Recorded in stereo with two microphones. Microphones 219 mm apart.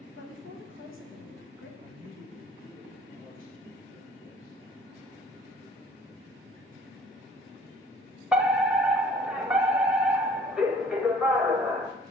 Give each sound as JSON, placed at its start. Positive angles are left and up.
{"t": 0.2, "sound": "a woman speaking", "side_deg": 65, "distance_m": 1.7}
{"t": 1.8, "sound": "a man speaking", "side_deg": 40, "distance_m": 3.5}
{"t": 8.3, "sound": "a fire alarm", "side_deg": -5, "distance_m": 1.2}